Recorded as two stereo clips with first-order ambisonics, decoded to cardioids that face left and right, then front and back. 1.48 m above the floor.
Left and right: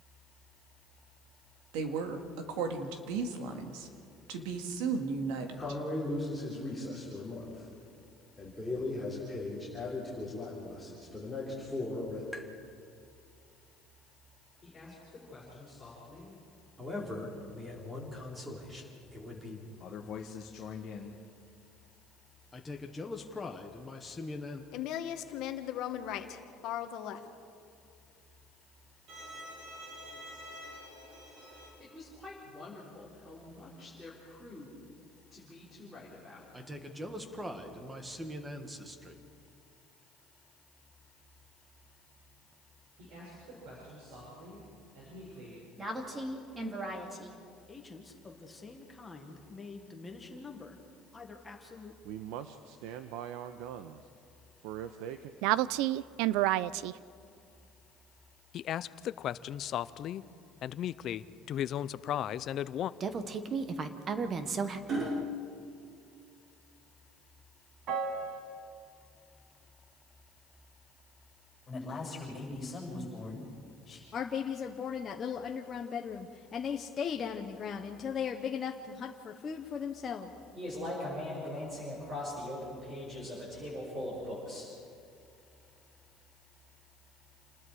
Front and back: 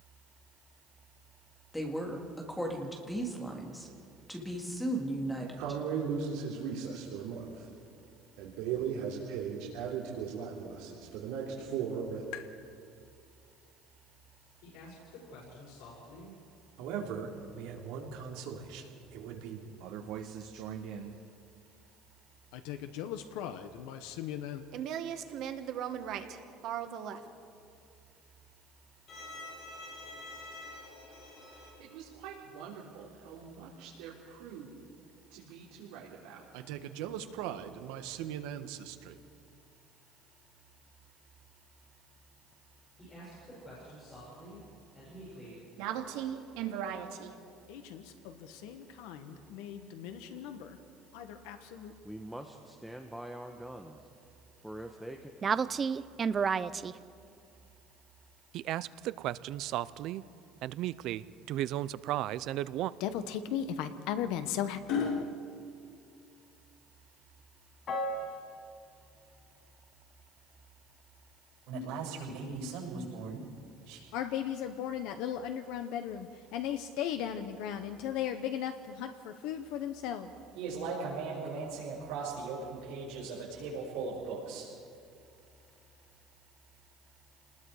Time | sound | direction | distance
1.7 | a woman speaking | 85° right | 2 m
5.6 | a man speaking | straight behind | 3.5 m
12.3 | tapping | 5° right | 1.1 m
14.6 | a man speaking | 10° left | 6 m
16.8 | a man speaking | 165° right | 3.5 m
19.8 | a man speaking | 155° left | 1.4 m
22.5 | a man speaking | 10° left | 0.9 m
24.7 | a woman speaking | 130° left | 1.5 m
29.1 | a violin | 55° right | 9.5 m
31.8 | a woman speaking | 175° right | 3.5 m
36.5 | a man speaking | 170° right | 1.5 m
43.0 | a man speaking | 75° right | 7 m
45.8 | a woman speaking | 165° right | 2.5 m
47.7 | a man speaking | 10° left | 1.5 m
52.0 | a man speaking | 90° right | 0.8 m
55.4 | a woman speaking | 110° right | 0.5 m
58.5 | a man speaking | 140° left | 0.5 m
63.0 | a woman speaking | 25° right | 1.1 m
64.9 | hammering | 30° right | 2.0 m
67.9 | a piano | 55° right | 2 m
71.7 | a man speaking | 165° left | 7.5 m
74.1 | a woman speaking | 20° left | 0.9 m
80.5 | a man speaking | 155° right | 6 m